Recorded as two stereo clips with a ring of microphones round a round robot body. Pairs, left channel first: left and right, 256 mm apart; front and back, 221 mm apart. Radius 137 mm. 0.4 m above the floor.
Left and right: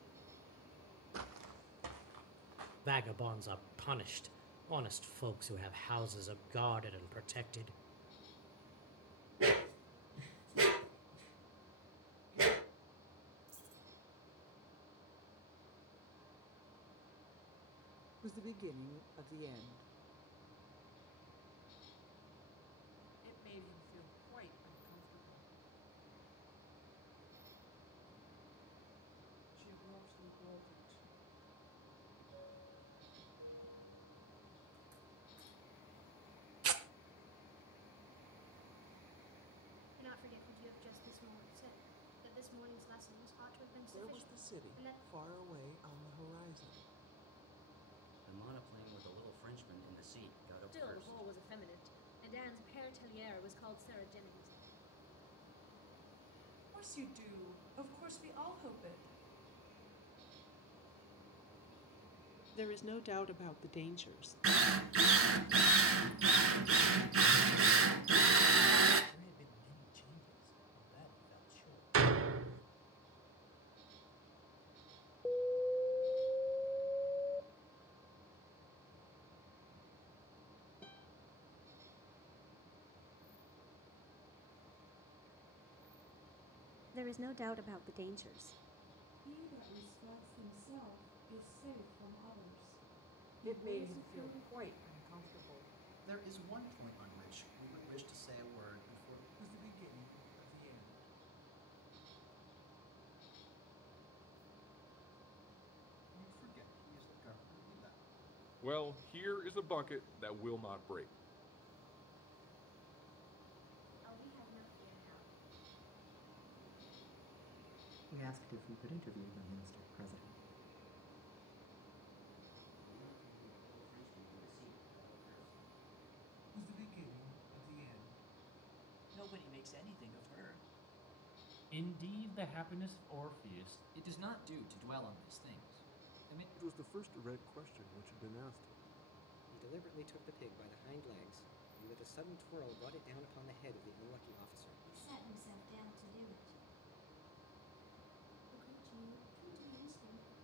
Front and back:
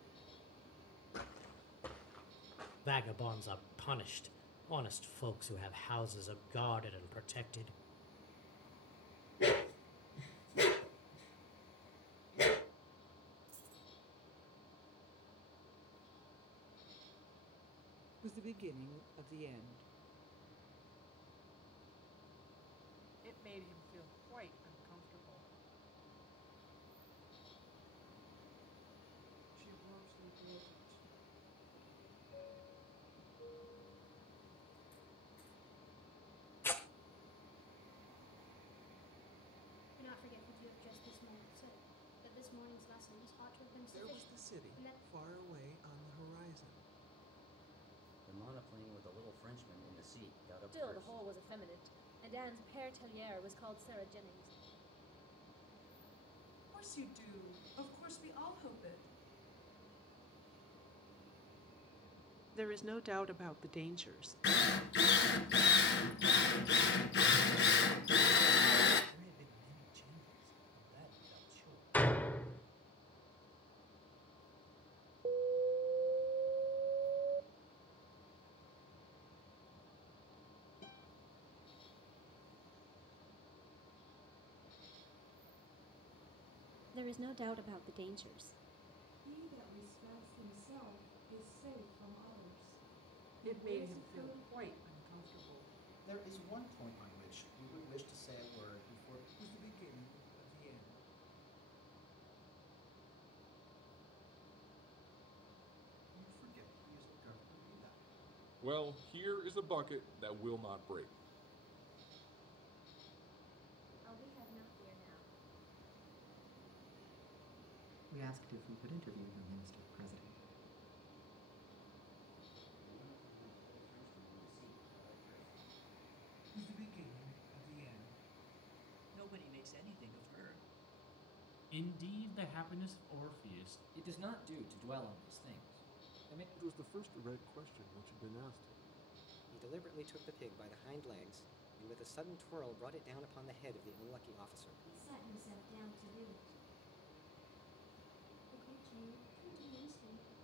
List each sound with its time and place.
1.1 s footsteps: 50° right, 1.1 m; by 2.8 s 95° right, 3 m
2.9 s a man speaking: 45° right, 1.1 m
9.4 s a dog barking: 50° right, 4 m
13.5 s a dropped coin: 125° right, 9 m
18.2 s a woman speaking: 155° right, 0.8 m
23.2 s a woman speaking: 95° left, 1.9 m
29.6 s a woman speaking: 160° right, 5.5 m
32.3 s a chime: 60° right, 4 m
36.6 s tearing paper: 80° right, 1.3 m
40.0 s a woman speaking: 50° right, 3 m
43.9 s a woman speaking: 155° right, 1.3 m
48.3 s a man speaking: 105° right, 1.4 m
50.7 s a woman speaking: 120° left, 1.6 m
56.7 s a woman speaking: 30° right, 3 m
62.5 s a woman speaking: 100° left, 0.9 m
64.4 s a drill: 50° right, 2 m
69.1 s a man speaking: 145° left, 2.5 m
71.9 s a door slam: 80° right, 0.9 m
75.2 s an alarm: 170° left, 0.6 m
80.8 s a guitar: 10° left, 1.6 m
86.9 s a woman speaking: 155° right, 0.8 m
89.2 s a woman speaking: 155° right, 4.5 m
93.5 s a woman speaking: 165° right, 2 m
96.1 s a man speaking: 60° right, 3.5 m
99.4 s a woman speaking: 55° right, 3 m
106.1 s a man speaking: 175° left, 4 m
108.6 s a man speaking: 165° left, 1.0 m
114.0 s a woman speaking: 100° right, 5.5 m
118.1 s a man speaking: 170° right, 4 m
122.8 s a man speaking: 35° right, 9.5 m
126.5 s a woman speaking: 95° right, 8 m
129.1 s a man speaking: straight behind, 4 m
131.7 s a man speaking: 5° left, 2 m
133.9 s a man speaking: 115° right, 3.5 m
136.6 s a man speaking: 155° right, 0.8 m
139.5 s a man speaking: 90° left, 1.3 m
144.8 s a woman speaking: 110° right, 5 m
148.5 s a woman speaking: 50° right, 5.5 m